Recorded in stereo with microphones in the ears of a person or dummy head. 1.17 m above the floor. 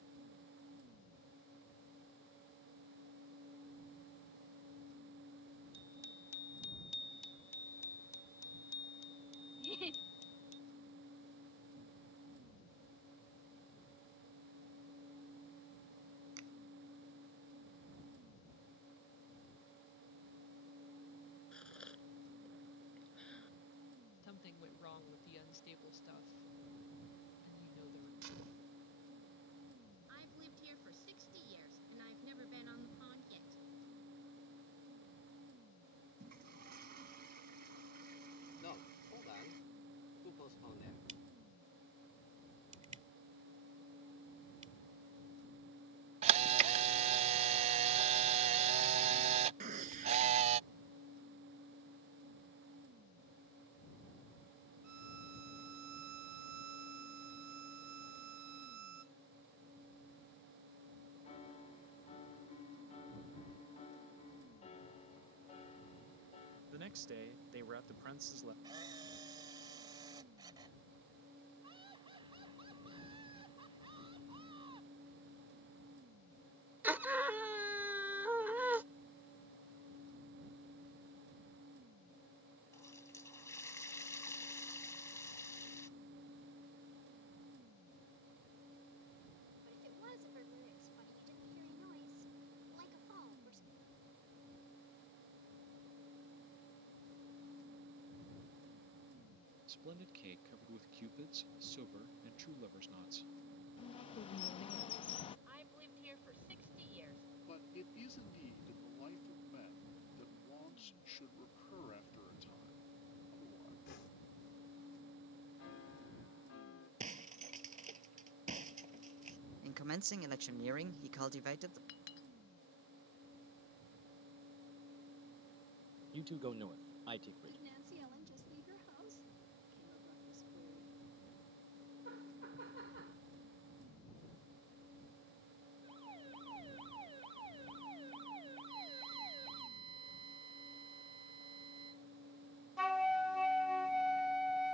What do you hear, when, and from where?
5.7 s a bicycle bell: 25° right (ahead or behind); by 10.6 s 35° left (ahead or behind)
9.6 s a giggle: 10° right (ahead or behind)
16.4 s a finger snap: 85° right
21.5 s a gasp: 5° left (ahead or behind)
24.2 s a woman speaking: 65° left (ahead or behind)
28.2 s a gunshot: 80° right
30.1 s a woman speaking: 90° right
36.2 s a toilet flushing: 55° right (ahead or behind)
38.6 s a man speaking: 50° left (ahead or behind)
41.1 s a crack: 40° right (ahead or behind)
46.2 s a camera shutter: 35° right (ahead or behind)
49.6 s a gunshot: 40° right (ahead or behind)
54.8 s a violin: 65° right (ahead or behind)
61.2 s a piano: 35° left (ahead or behind)
66.7 s a man speaking: 65° right (ahead or behind)
68.6 s a camera shutter: 20° right (ahead or behind)
71.6 s laughter: 25° right (ahead or behind)
76.8 s a scream: 5° right (ahead or behind)
82.7 s a running tap: 10° left (ahead or behind)
89.7 s a woman speaking: 60° right (ahead or behind)
99.7 s a man speaking: 45° right (ahead or behind)
103.8 s a bird: 30° left (ahead or behind)
105.5 s a woman speaking: 5° right (ahead or behind)
107.5 s a man speaking: 40° left (ahead or behind)
113.9 s knocking: 60° left (ahead or behind)
115.6 s a piano: 75° left (ahead or behind)
117.0 s breaking glass: 40° right (ahead or behind)
119.6 s a man speaking: 65° right (ahead or behind)
121.9 s a clink: 60° left (ahead or behind)
126.1 s a man speaking: 25° right (ahead or behind)
127.5 s a woman speaking: 60° right (ahead or behind)
132.1 s laughter: 60° right (ahead or behind)
135.8 s an alarm: 35° right (ahead or behind)
138.7 s a violin: 25° right (ahead or behind)
142.8 s a flute: centre (ahead or behind)